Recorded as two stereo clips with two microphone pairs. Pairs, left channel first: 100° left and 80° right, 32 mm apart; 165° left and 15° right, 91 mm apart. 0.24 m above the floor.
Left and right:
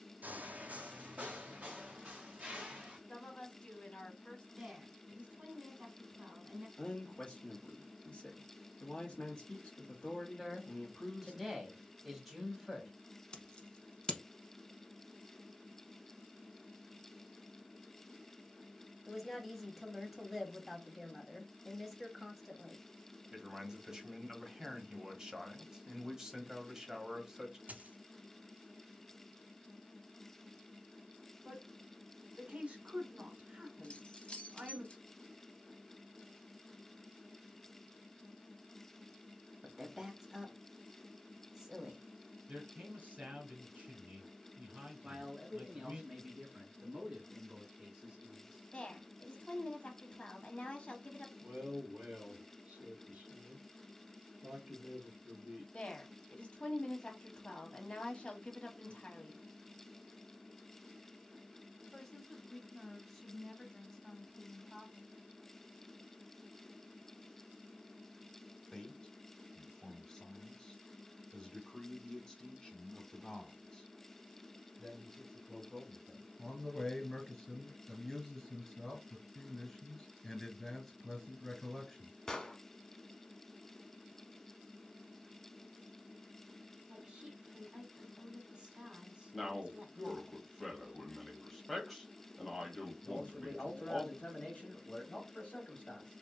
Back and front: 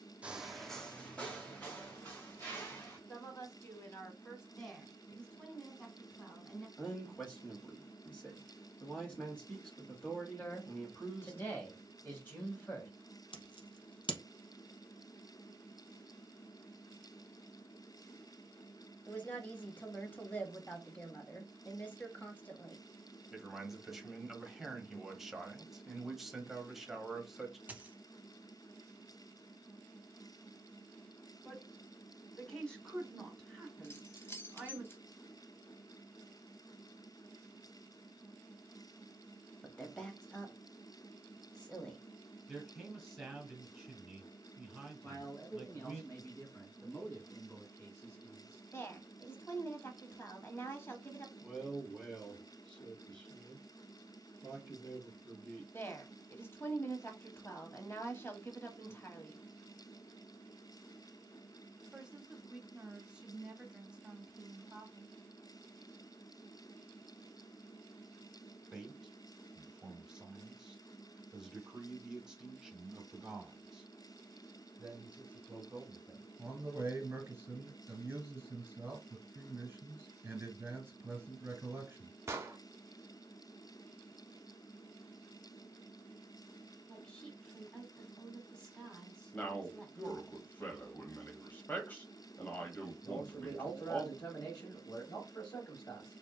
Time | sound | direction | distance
0.2 | footsteps | 90° right | 0.6 m
3.1 | a woman speaking | 120° left | 1.2 m
4.6 | a woman speaking | 120° right | 2.5 m
6.8 | a man speaking | 100° left | 1.0 m
10.4 | a man speaking | 160° right | 1.7 m
13.3 | scissors | 160° left | 0.8 m
19.1 | a woman speaking | 170° right | 1.0 m
23.3 | a man speaking | 95° right | 1.0 m
27.7 | a dropped coin | 85° right | 0.6 m
31.4 | a woman speaking | 120° right | 2 m
33.8 | keys jangling | 120° left | 0.8 m
39.6 | a woman speaking | 135° right | 1.0 m
42.5 | a man speaking | 110° right | 2.5 m
45.0 | a man speaking | 140° right | 2.5 m
48.7 | a woman speaking | 115° left | 1.1 m
51.4 | a man speaking | 115° right | 1.9 m
55.7 | a woman speaking | 115° left | 1.1 m
61.9 | a woman speaking | 40° left | 1.0 m
68.7 | a man speaking | 55° left | 1.3 m
74.8 | a man speaking | 30° left | 1.4 m
76.4 | a man speaking | 25° left | 1.9 m
82.3 | an explosion | 35° left | 0.8 m
86.9 | a woman speaking | 125° right | 1.9 m
89.3 | a man speaking | straight behind | 1.1 m
93.0 | a man speaking | 140° left | 1.7 m